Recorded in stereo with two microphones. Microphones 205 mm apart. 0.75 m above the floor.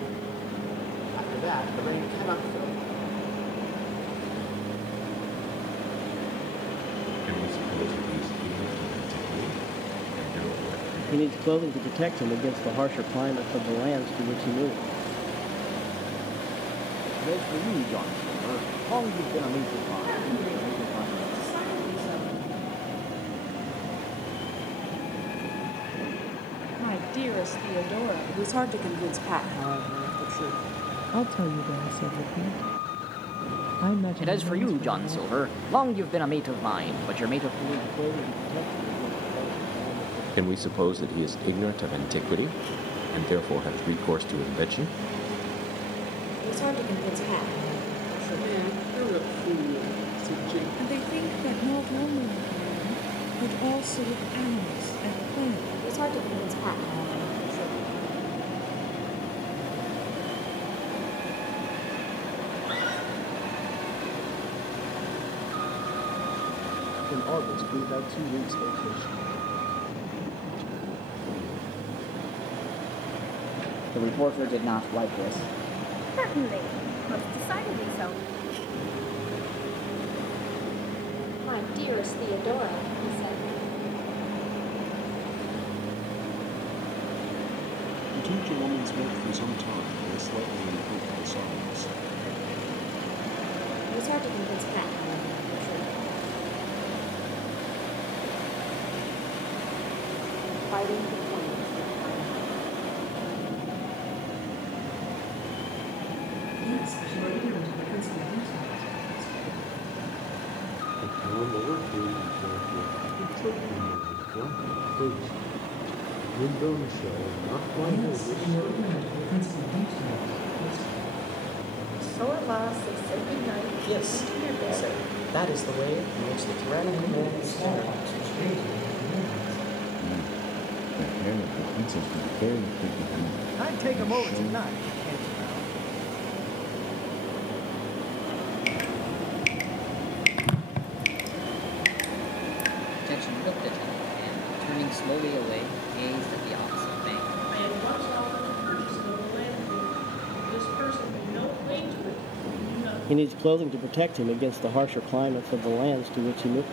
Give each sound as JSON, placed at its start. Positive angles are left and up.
{"t": 1.2, "sound": "a man speaking", "side_deg": 20, "distance_m": 2.5}
{"t": 7.3, "sound": "a man speaking", "side_deg": -80, "distance_m": 4.5}
{"t": 11.1, "sound": "a man speaking", "side_deg": -5, "distance_m": 0.7}
{"t": 17.2, "sound": "a man speaking", "side_deg": 5, "distance_m": 0.7}
{"t": 20.1, "sound": "a woman speaking", "side_deg": -35, "distance_m": 5.5}
{"t": 26.8, "sound": "a woman speaking", "side_deg": 35, "distance_m": 1.5}
{"t": 28.3, "sound": "a woman speaking", "side_deg": -10, "distance_m": 1.5}
{"t": 31.1, "sound": "a woman speaking", "side_deg": 25, "distance_m": 0.6}
{"t": 34.2, "sound": "a man speaking", "side_deg": -5, "distance_m": 0.5}
{"t": 37.6, "sound": "a man speaking", "side_deg": 25, "distance_m": 0.8}
{"t": 40.4, "sound": "a man speaking", "side_deg": -20, "distance_m": 0.8}
{"t": 46.4, "sound": "a woman speaking", "side_deg": 35, "distance_m": 2.5}
{"t": 48.4, "sound": "a woman speaking", "side_deg": -70, "distance_m": 3.0}
{"t": 50.8, "sound": "a woman speaking", "side_deg": 45, "distance_m": 1.2}
{"t": 55.8, "sound": "a woman speaking", "side_deg": 15, "distance_m": 3.0}
{"t": 62.6, "sound": "a scream", "side_deg": -35, "distance_m": 5.5}
{"t": 67.1, "sound": "a man speaking", "side_deg": 20, "distance_m": 0.9}
{"t": 74.0, "sound": "a man speaking", "side_deg": 25, "distance_m": 0.9}
{"t": 76.2, "sound": "a woman speaking", "side_deg": 10, "distance_m": 1.4}
{"t": 81.4, "sound": "a woman speaking", "side_deg": 25, "distance_m": 2.5}
{"t": 88.1, "sound": "a man speaking", "side_deg": -35, "distance_m": 1.1}
{"t": 93.9, "sound": "a woman speaking", "side_deg": 40, "distance_m": 2.5}
{"t": 100.7, "sound": "a woman speaking", "side_deg": 10, "distance_m": 2.0}
{"t": 106.6, "sound": "a woman speaking", "side_deg": 65, "distance_m": 9.5}
{"t": 111.0, "sound": "a man speaking", "side_deg": 20, "distance_m": 2.0}
{"t": 117.8, "sound": "a woman speaking", "side_deg": 60, "distance_m": 4.0}
{"t": 121.9, "sound": "a woman speaking", "side_deg": -5, "distance_m": 3.0}
{"t": 123.9, "sound": "a man speaking", "side_deg": 20, "distance_m": 3.0}
{"t": 126.9, "sound": "a man speaking", "side_deg": 30, "distance_m": 7.5}
{"t": 130.0, "sound": "a man speaking", "side_deg": 40, "distance_m": 1.3}
{"t": 133.6, "sound": "a man speaking", "side_deg": -10, "distance_m": 1.2}
{"t": 138.7, "sound": "dripping", "side_deg": 40, "distance_m": 1.3}
{"t": 143.1, "sound": "a man speaking", "side_deg": 50, "distance_m": 1.1}
{"t": 147.5, "sound": "a woman speaking", "side_deg": 60, "distance_m": 6.5}
{"t": 153.1, "sound": "a man speaking", "side_deg": -30, "distance_m": 0.6}